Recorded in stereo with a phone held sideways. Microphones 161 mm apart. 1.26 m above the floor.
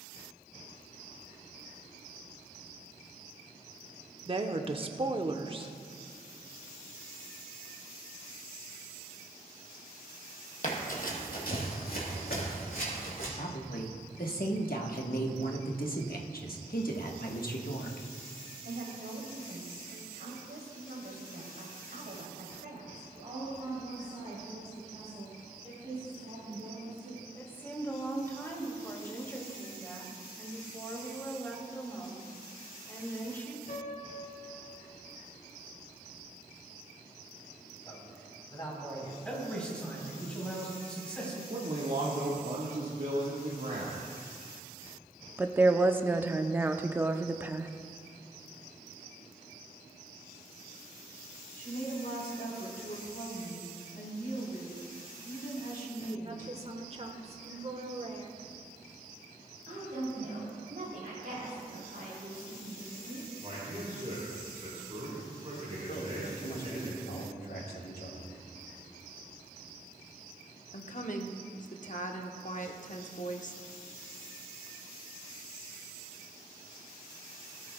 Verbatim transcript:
They are despoilers. Probably the same doubt had made one of the disadvantages hinted at by Mister York. They have intelligence and countless numbers of them have traveled up like France. All along the side of Mister Castle, their cases have no receipt. It seemed a long time before Ginger came back, and before we were left alone. And then she Every society which allows the success of one long ago plunges the bill into the ground. But there was no time now to go over the path. She made a last effort to overcome me and yielded, even as she made touches on the chunks and rolling away. I don't know. Nothing, I guess. I was My dear sir, that's true. I'm coming, said Tad in a quiet, tense voice.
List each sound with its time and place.
4.3 s a woman speaking: 35° right (ahead or behind), 0.8 m
10.6 s running footsteps: 50° left (ahead or behind), 2 m; by 13.3 s 70° left (ahead or behind), 4.5 m
13.4 s a woman speaking: 65° left (ahead or behind), 1.3 m
18.6 s a woman speaking: 85° right, 3 m
23.1 s a woman speaking: 40° right (ahead or behind), 3.5 m
27.3 s a woman speaking: 15° left (ahead or behind), 2.5 m
33.7 s a piano: 65° left (ahead or behind), 2.5 m
37.9 s a man speaking: 30° left (ahead or behind), 4 m
39.2 s a man speaking: 5° left (ahead or behind), 4 m
41.5 s a man speaking: 60° right (ahead or behind), 1.6 m
45.4 s a woman speaking: 10° right (ahead or behind), 0.5 m
51.6 s a woman speaking: 65° left (ahead or behind), 3 m
56.2 s a woman speaking: 40° right (ahead or behind), 1.2 m
59.7 s a woman speaking: 65° right (ahead or behind), 3.5 m
63.4 s a man speaking: 40° right (ahead or behind), 4 m
65.9 s a man speaking: 75° left (ahead or behind), 2.5 m
70.7 s a woman speaking: 55° left (ahead or behind), 0.9 m